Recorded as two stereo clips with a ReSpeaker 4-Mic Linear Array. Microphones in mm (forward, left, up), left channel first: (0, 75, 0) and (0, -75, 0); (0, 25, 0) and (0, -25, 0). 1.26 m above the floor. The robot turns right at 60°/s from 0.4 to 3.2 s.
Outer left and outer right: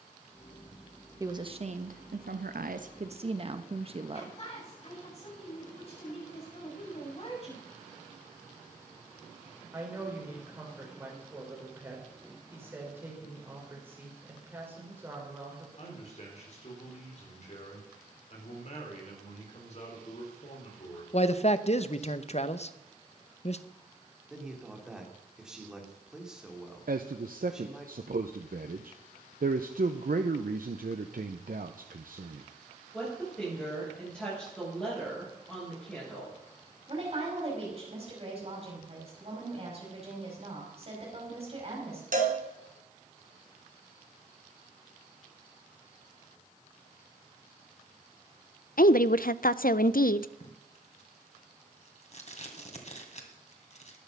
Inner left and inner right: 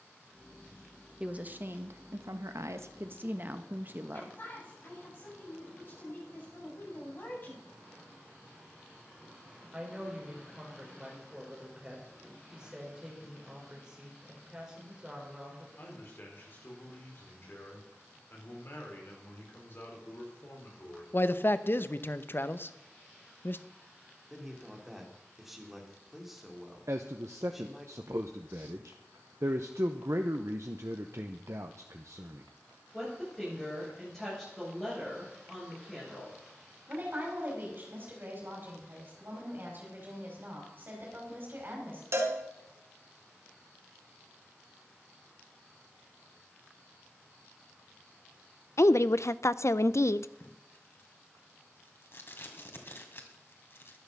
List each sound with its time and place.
1.2 s a woman speaking: 160° right, 1.2 m; by 4.4 s 40° right, 1.2 m
4.1 s a man speaking: 40° left (ahead or behind), 9 m
9.7 s a woman speaking: 15° right (ahead or behind), 5.5 m
15.8 s a man speaking: 50° left (ahead or behind), 4.5 m
21.1 s a man speaking: 45° left (ahead or behind), 0.8 m
24.3 s a man speaking: 5° right (ahead or behind), 3 m
26.9 s a man speaking: 70° right (ahead or behind), 0.9 m
32.9 s a woman speaking: 5° left (ahead or behind), 7.5 m
36.9 s a woman speaking: 40° right (ahead or behind), 5.5 m
42.1 s a cowbell: 65° right (ahead or behind), 2.5 m
48.8 s a woman speaking: 70° left (ahead or behind), 0.5 m
50.4 s tape being pulled: 50° left (ahead or behind), 2 m